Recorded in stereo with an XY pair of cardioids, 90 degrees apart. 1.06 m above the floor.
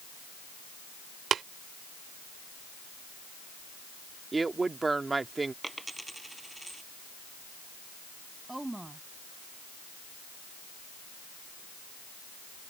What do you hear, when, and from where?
1.3 s tapping: 65° right
4.3 s a woman speaking: 30° right
5.6 s a dropped coin: 10° right
8.5 s a woman speaking: 15° right